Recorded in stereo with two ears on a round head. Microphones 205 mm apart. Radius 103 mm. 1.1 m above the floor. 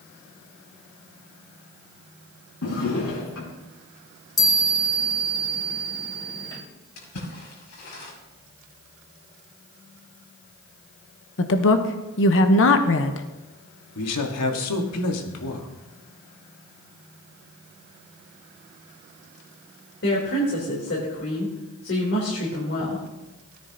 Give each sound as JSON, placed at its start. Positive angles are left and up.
{"t": 2.6, "sound": "a drawer", "side_deg": 70, "distance_m": 6.0}
{"t": 4.4, "sound": "a chime", "side_deg": 20, "distance_m": 3.0}
{"t": 7.0, "sound": "a splash", "side_deg": 80, "distance_m": 7.0}
{"t": 11.4, "sound": "a woman speaking", "side_deg": 55, "distance_m": 1.1}
{"t": 13.9, "sound": "a man speaking", "side_deg": 85, "distance_m": 1.8}
{"t": 20.0, "sound": "a woman speaking", "side_deg": 55, "distance_m": 3.5}